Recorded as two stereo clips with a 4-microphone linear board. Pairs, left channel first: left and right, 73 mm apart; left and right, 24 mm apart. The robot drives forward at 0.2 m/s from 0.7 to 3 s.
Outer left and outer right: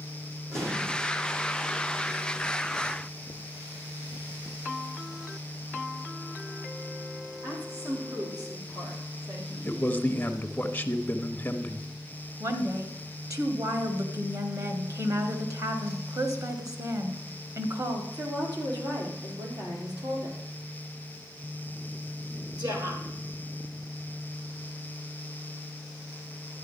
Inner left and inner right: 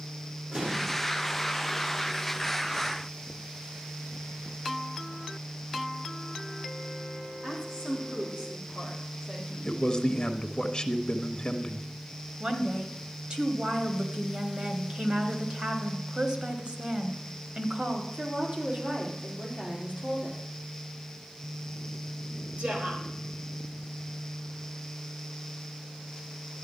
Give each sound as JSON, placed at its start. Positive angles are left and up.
{"t": 0.5, "sound": "an explosion", "side_deg": -45, "distance_m": 7.5}
{"t": 7.4, "sound": "a woman speaking", "side_deg": -60, "distance_m": 7.0}
{"t": 9.6, "sound": "a man speaking", "side_deg": 20, "distance_m": 1.0}
{"t": 12.4, "sound": "a woman speaking", "side_deg": -45, "distance_m": 1.9}
{"t": 18.1, "sound": "a woman speaking", "side_deg": -65, "distance_m": 5.0}
{"t": 22.6, "sound": "a woman speaking", "side_deg": -70, "distance_m": 4.0}